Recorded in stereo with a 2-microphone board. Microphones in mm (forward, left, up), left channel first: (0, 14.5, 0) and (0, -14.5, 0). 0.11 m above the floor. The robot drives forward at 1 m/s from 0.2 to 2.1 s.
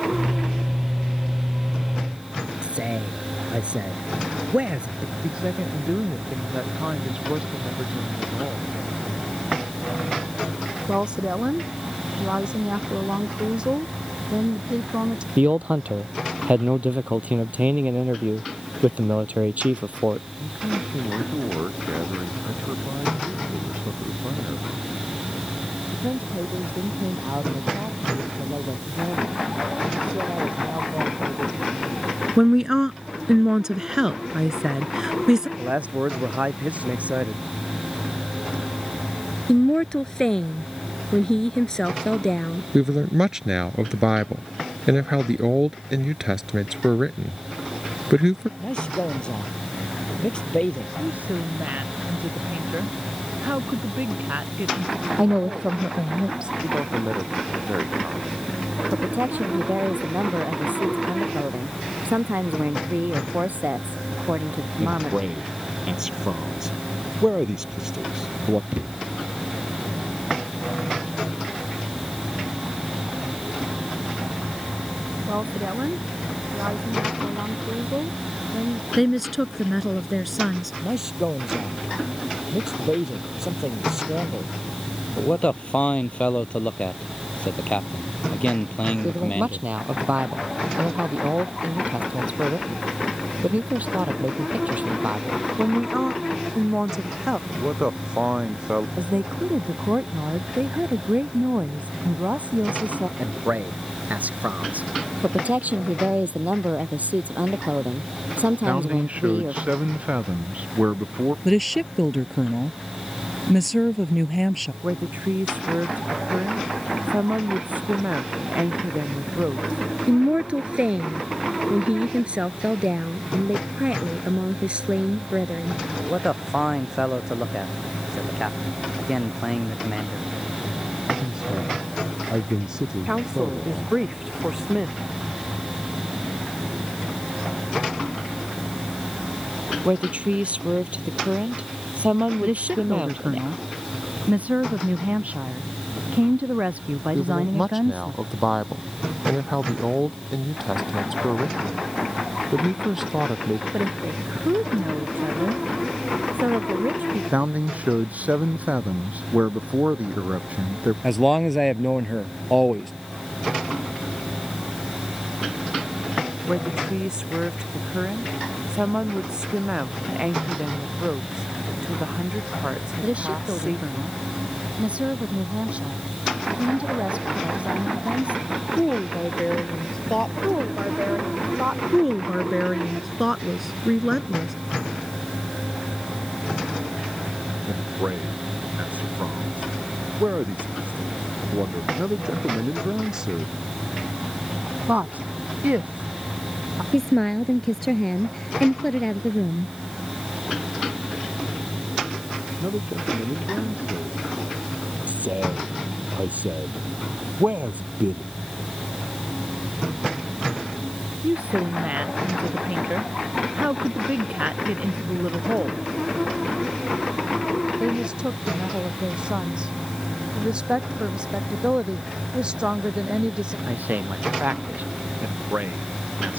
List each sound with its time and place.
2.6 s a man speaking: 45° right (ahead or behind)
5.2 s a woman speaking: 35° right (ahead or behind)
10.9 s a woman speaking: 35° right (ahead or behind)
15.4 s a man speaking: 55° right (ahead or behind)
20.4 s a man speaking: 65° right (ahead or behind)
25.9 s a woman speaking: 70° right (ahead or behind)
32.4 s a woman speaking: 25° right (ahead or behind)
35.6 s a man speaking: 55° right (ahead or behind)
39.5 s a woman speaking: 20° left (ahead or behind)
42.7 s a man speaking: 20° right (ahead or behind)
48.6 s a man speaking: 35° left (ahead or behind)
51.0 s a woman speaking: 70° right (ahead or behind)
55.2 s a woman speaking: 35° right (ahead or behind)
56.6 s a man speaking: 80° right
58.9 s a woman speaking: 80° right
64.8 s a man speaking: 20° right (ahead or behind)
68.7 s a thud: 45° right (ahead or behind)
75.3 s a woman speaking: 65° right (ahead or behind)
79.0 s a woman speaking: 5° right (ahead or behind)
80.8 s a man speaking: 15° right (ahead or behind)
85.2 s a man speaking: 50° left (ahead or behind)
89.0 s a man speaking: 60° right (ahead or behind)
95.6 s a woman speaking: 20° right (ahead or behind)
97.5 s a man speaking: 30° right (ahead or behind)
99.0 s a woman speaking: 55° right (ahead or behind)
103.2 s a man speaking: 65° right (ahead or behind)
105.2 s a woman speaking: 65° right (ahead or behind)
108.7 s a man speaking: 50° right (ahead or behind)
111.5 s a woman speaking: 5° left (ahead or behind)
114.8 s a woman speaking: 75° right (ahead or behind)
120.1 s a woman speaking: 40° right (ahead or behind)
126.0 s a man speaking: 15° right (ahead or behind)
131.1 s a man speaking: 25° right (ahead or behind)
133.1 s a woman speaking: 20° right (ahead or behind)
139.8 s a woman speaking: 45° right (ahead or behind)
142.4 s a woman speaking: 60° right (ahead or behind)
147.1 s a man speaking: 15° right (ahead or behind)
153.7 s a woman speaking: 75° right (ahead or behind)
157.3 s a man speaking: 55° right (ahead or behind)
161.0 s a man speaking: 5° left (ahead or behind)
166.5 s a woman speaking: 30° right (ahead or behind)
173.0 s a woman speaking: 50° right (ahead or behind)
178.8 s a woman speaking: 20° left (ahead or behind)
180.4 s a woman speaking: 55° right (ahead or behind)
181.9 s a woman speaking: 10° right (ahead or behind)
187.7 s a man speaking: 75° right (ahead or behind)
192.0 s a man speaking: 25° right (ahead or behind)
194.9 s a woman speaking: 65° right (ahead or behind)
196.9 s a woman speaking: 15° left (ahead or behind)
202.6 s a man speaking: 75° right (ahead or behind)
205.1 s a man speaking: 65° right (ahead or behind)
211.2 s a woman speaking: 60° right (ahead or behind)
217.8 s a woman speaking: 35° right (ahead or behind)
223.7 s a man speaking: 85° right
225.2 s a man speaking: 75° right (ahead or behind)